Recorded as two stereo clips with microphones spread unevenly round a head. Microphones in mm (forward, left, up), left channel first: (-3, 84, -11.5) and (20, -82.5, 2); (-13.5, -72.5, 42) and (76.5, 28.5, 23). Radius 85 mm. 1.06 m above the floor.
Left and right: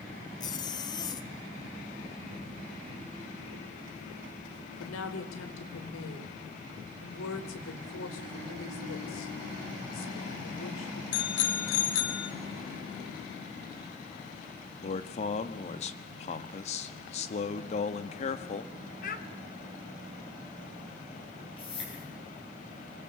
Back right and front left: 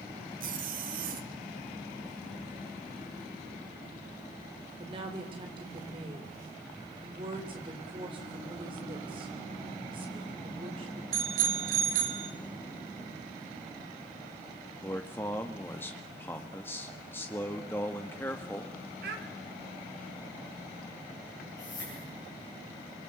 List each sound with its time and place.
0.4 s a zipper: 30° left, 1.3 m
4.8 s a woman speaking: 105° left, 4 m
11.1 s a bicycle bell: 80° left, 2 m
14.8 s a man speaking: 150° left, 1.8 m
19.0 s a child speaking: 55° left, 3 m
21.6 s a whoosh: 160° left, 8.5 m